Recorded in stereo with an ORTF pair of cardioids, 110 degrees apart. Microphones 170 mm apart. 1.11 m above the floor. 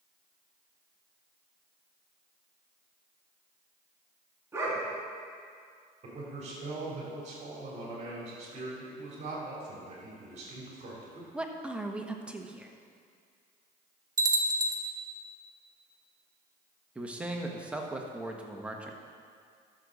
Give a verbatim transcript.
But when her spell had once fallen on a man's spirit, it was not often that he could escape from it. What are we up to here? He was saying that the Southwest wards were marching.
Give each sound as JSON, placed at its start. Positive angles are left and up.
{"t": 4.5, "sound": "a dog barking", "azimuth_deg": -15, "distance_m": 3.5}
{"t": 6.0, "sound": "a man speaking", "azimuth_deg": -45, "distance_m": 3.5}
{"t": 11.3, "sound": "a woman speaking", "azimuth_deg": -5, "distance_m": 0.9}
{"t": 14.2, "sound": "a bell", "azimuth_deg": -20, "distance_m": 1.0}
{"t": 16.9, "sound": "a man speaking", "azimuth_deg": -5, "distance_m": 1.2}